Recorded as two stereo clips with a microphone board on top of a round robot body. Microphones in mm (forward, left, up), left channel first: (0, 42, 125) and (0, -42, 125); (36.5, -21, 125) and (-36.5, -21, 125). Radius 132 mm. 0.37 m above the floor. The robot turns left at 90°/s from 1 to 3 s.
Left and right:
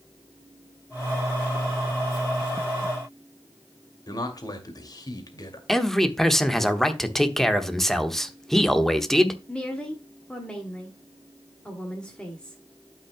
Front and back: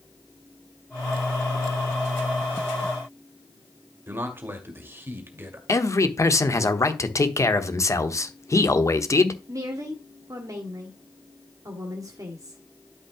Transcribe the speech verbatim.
Do not let the heat get up. Every person has a right to take care of themselves. He always did. Merely or mainly? A woman's face.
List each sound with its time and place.
4.1 s a man speaking: 125° left, 2 m
5.7 s a man speaking: 5° left, 1.3 m
9.5 s a woman speaking: 165° left, 1.9 m